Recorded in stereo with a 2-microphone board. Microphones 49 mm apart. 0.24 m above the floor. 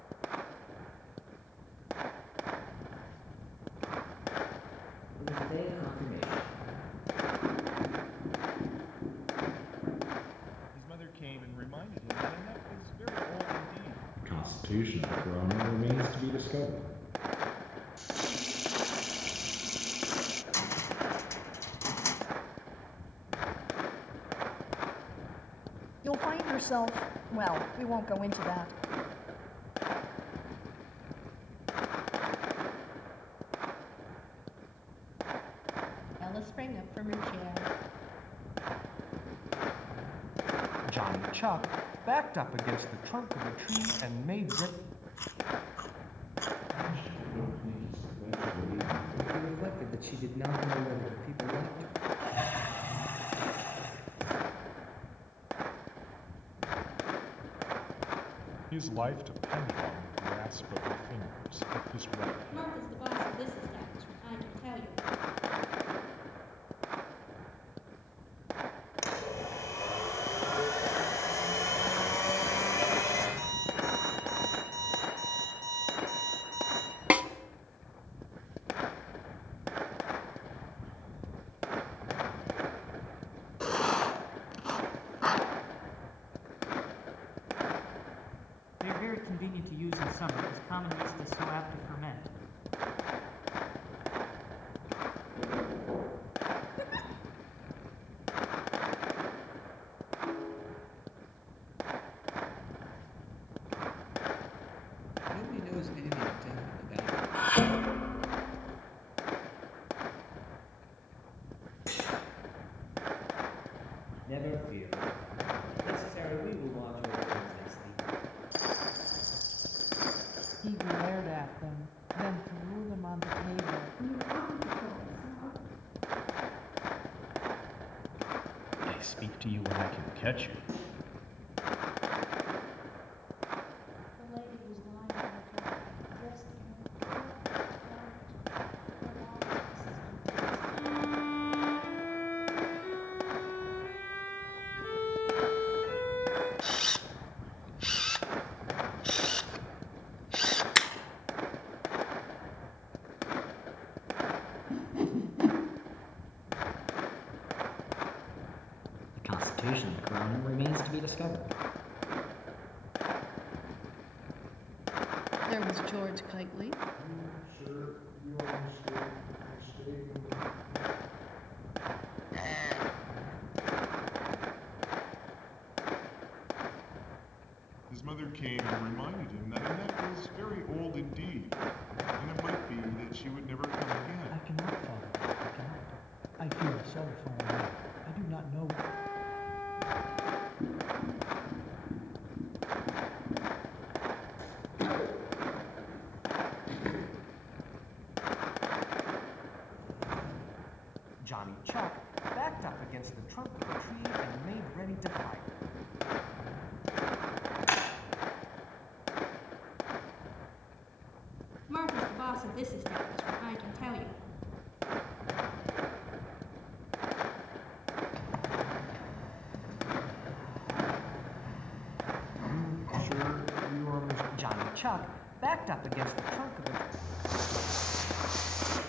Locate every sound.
5.2 s a man speaking: 65° left (ahead or behind), 4.5 m
7.4 s tapping: 75° right (ahead or behind), 6 m
10.7 s a man speaking: 35° left (ahead or behind), 1.0 m
14.2 s a man speaking: 35° right (ahead or behind), 3 m
18.0 s a running tap: 5° right (ahead or behind), 0.7 m
20.5 s a cupboard door: 65° left (ahead or behind), 0.5 m
26.0 s a woman speaking: 30° left (ahead or behind), 1.1 m
36.2 s a woman speaking: 15° left (ahead or behind), 1.6 m
40.9 s a man speaking: 35° right (ahead or behind), 1.6 m
43.7 s chewing: 60° left (ahead or behind), 0.8 m
46.7 s a man speaking: 35° right (ahead or behind), 9.5 m
49.3 s a man speaking: 35° right (ahead or behind), 3.5 m
52.2 s a toilet flushing: 45° left (ahead or behind), 2 m
58.7 s a man speaking: 25° right (ahead or behind), 1.0 m
62.5 s a woman speaking: 15° left (ahead or behind), 6.5 m
69.0 s a blender: 80° left, 5 m
73.4 s an alarm clock: 80° right, 7 m
77.1 s a snare drum: 25° right (ahead or behind), 0.6 m
83.6 s writing: 15° left (ahead or behind), 1.9 m
88.8 s a man speaking: 50° left (ahead or behind), 2.5 m
95.3 s knocking: 20° right (ahead or behind), 4 m
96.8 s a giggle: 65° left (ahead or behind), 1.2 m
100.2 s a piano: 15° left (ahead or behind), 4 m
105.3 s a man speaking: centre (ahead or behind), 4.5 m
107.3 s dishes clattering: 35° left (ahead or behind), 0.8 m
111.9 s cutlery clinking: 85° left, 9.5 m
114.3 s a man speaking: 55° left (ahead or behind), 5.5 m
118.5 s a bell: 40° right (ahead or behind), 2 m
120.6 s a woman speaking: 35° right (ahead or behind), 1.2 m
124.0 s a woman speaking: 35° left (ahead or behind), 4.5 m
128.9 s a man speaking: 25° left (ahead or behind), 1.4 m
130.7 s a snare drum: 60° right (ahead or behind), 6.5 m
134.2 s a woman speaking: 15° right (ahead or behind), 8 m
140.7 s a violin: 40° left (ahead or behind), 4.5 m
146.6 s a camera shutter: 15° left (ahead or behind), 0.8 m
150.8 s breaking glass: 10° left (ahead or behind), 0.9 m
154.7 s a whoosh: 25° right (ahead or behind), 1.2 m
159.2 s a man speaking: 40° left (ahead or behind), 2.5 m
165.5 s a woman speaking: 20° right (ahead or behind), 1.3 m
166.9 s a man speaking: 55° right (ahead or behind), 9 m
172.3 s a squeak: 20° left (ahead or behind), 0.9 m
177.9 s a man speaking: 15° left (ahead or behind), 2.5 m
184.3 s a man speaking: 20° left (ahead or behind), 1.5 m
188.8 s a flute: 30° left (ahead or behind), 0.9 m
190.6 s tapping: 65° right (ahead or behind), 3.5 m
194.4 s running footsteps: 55° left (ahead or behind), 7 m; by 197.0 s 25° left (ahead or behind), 6.5 m
199.7 s a cupboard door: 50° right (ahead or behind), 6 m
201.2 s a man speaking: 45° left (ahead or behind), 1.9 m
207.7 s breaking glass: 45° left (ahead or behind), 5.5 m
211.7 s a woman speaking: 15° right (ahead or behind), 3 m
218.2 s a sliding door: 25° left (ahead or behind), 1.5 m
222.4 s a man speaking: 55° right (ahead or behind), 2 m
224.3 s a man speaking: 35° right (ahead or behind), 1.9 m
226.9 s crumpling: 10° left (ahead or behind), 3.5 m